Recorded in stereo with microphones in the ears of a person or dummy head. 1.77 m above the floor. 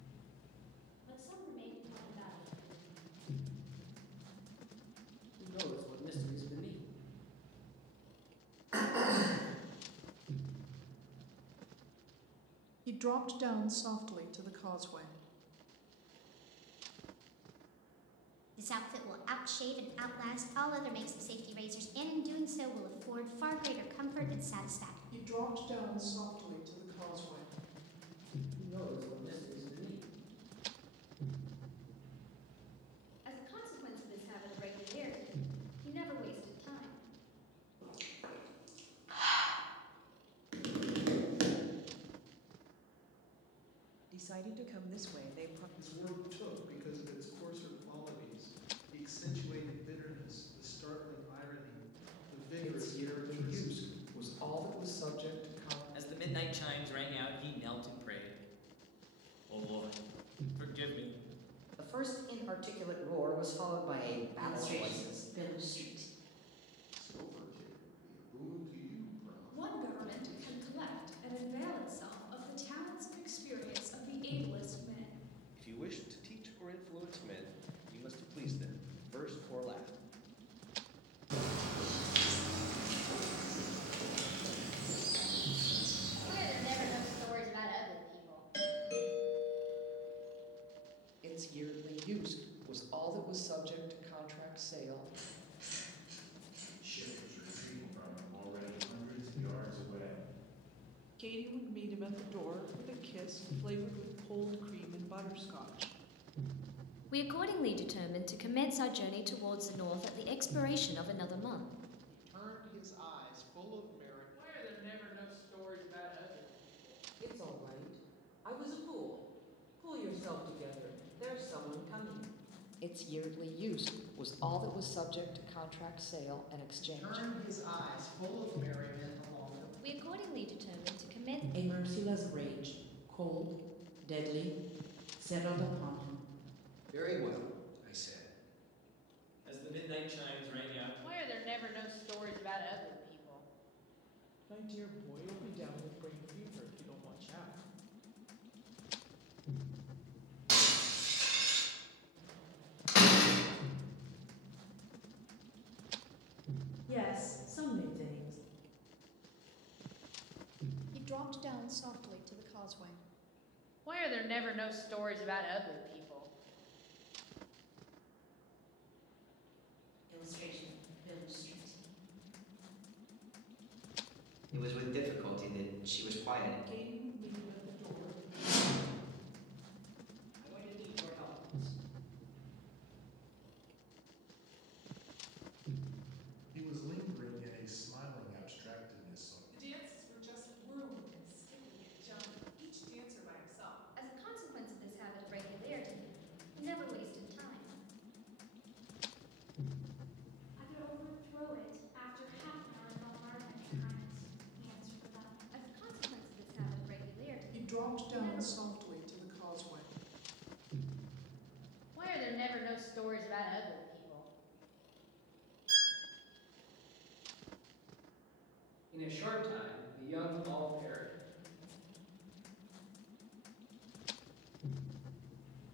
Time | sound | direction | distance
1.0 | a woman speaking | 45° left (ahead or behind) | 2.5 m
5.4 | a man speaking | 50° left (ahead or behind) | 0.9 m
8.7 | throat clearing | 15° right (ahead or behind) | 1.6 m
12.9 | a woman speaking | 80° right | 0.5 m
18.6 | a woman speaking | 75° right (ahead or behind) | 0.7 m
25.1 | a woman speaking | 30° right (ahead or behind) | 2.5 m
28.6 | a man speaking | 15° right (ahead or behind) | 1.4 m
33.2 | a woman speaking | 35° left (ahead or behind) | 1.3 m
37.8 | a pop | 35° right (ahead or behind) | 1.6 m
40.5 | tapping | 85° right | 0.8 m
44.1 | a woman speaking | 55° right (ahead or behind) | 0.5 m
45.8 | a man speaking | 60° left (ahead or behind) | 1.3 m
52.6 | a woman speaking | 45° left (ahead or behind) | 0.9 m
55.9 | a man speaking | 70° left (ahead or behind) | 0.8 m
61.8 | a man speaking | 30° right (ahead or behind) | 0.9 m
64.4 | a woman speaking | 55° right (ahead or behind) | 0.9 m
66.9 | a man speaking | 15° right (ahead or behind) | 1.6 m
69.5 | a woman speaking | 75° left (ahead or behind) | 1.5 m
75.6 | a man speaking | 5° left (ahead or behind) | 0.8 m
81.3 | a bird | 55° right (ahead or behind) | 1.3 m
86.3 | a woman speaking | 15° right (ahead or behind) | 1.4 m
88.5 | a doorbell | 15° left (ahead or behind) | 1.7 m
91.2 | a woman speaking | 45° right (ahead or behind) | 0.9 m
95.1 | a squeak | 60° right (ahead or behind) | 2.5 m
96.8 | a man speaking | 55° right (ahead or behind) | 1.7 m
101.2 | a woman speaking | centre (ahead or behind) | 0.9 m
107.1 | a woman speaking | 70° left (ahead or behind) | 0.5 m
112.1 | a woman speaking | 35° right (ahead or behind) | 1.1 m
114.3 | a woman speaking | 20° left (ahead or behind) | 2.5 m
117.2 | a woman speaking | 15° right (ahead or behind) | 0.8 m
122.8 | a woman speaking | 35° left (ahead or behind) | 0.6 m
126.8 | a woman speaking | 85° left | 1.8 m
129.8 | a woman speaking | 35° right (ahead or behind) | 0.7 m
131.5 | a woman speaking | 40° right (ahead or behind) | 0.7 m
136.9 | a man speaking | 65° right (ahead or behind) | 1.3 m
139.5 | a man speaking | 65° right (ahead or behind) | 3 m
141.0 | a woman speaking | 10° left (ahead or behind) | 0.9 m
144.5 | a woman speaking | 5° left (ahead or behind) | 0.7 m
150.5 | breaking glass | 45° right (ahead or behind) | 3 m
152.9 | a door slam | 60° left (ahead or behind) | 1.1 m
156.9 | a woman speaking | 70° left (ahead or behind) | 0.7 m
160.9 | a woman speaking | 30° right (ahead or behind) | 0.6 m
163.9 | a woman speaking | centre (ahead or behind) | 0.6 m
170.1 | a woman speaking | 60° right (ahead or behind) | 2 m
174.5 | a man speaking | 60° right (ahead or behind) | 1.6 m
176.7 | a woman speaking | 35° right (ahead or behind) | 2.0 m
178.3 | a whoosh | 55° left (ahead or behind) | 2.5 m
180.4 | a man speaking | 45° right (ahead or behind) | 3 m
186.5 | a man speaking | 70° right (ahead or behind) | 1.1 m
189.5 | a woman speaking | 40° right (ahead or behind) | 2.5 m
194.0 | a woman speaking | 60° right (ahead or behind) | 1.3 m
200.6 | a woman speaking | 75° left (ahead or behind) | 1.6 m
205.5 | a woman speaking | 60° right (ahead or behind) | 0.7 m
207.5 | a woman speaking | 75° right (ahead or behind) | 1.2 m
212.0 | a woman speaking | 70° left (ahead or behind) | 0.6 m
215.7 | a violin | 15° right (ahead or behind) | 1.3 m
218.9 | a man speaking | 30° right (ahead or behind) | 3 m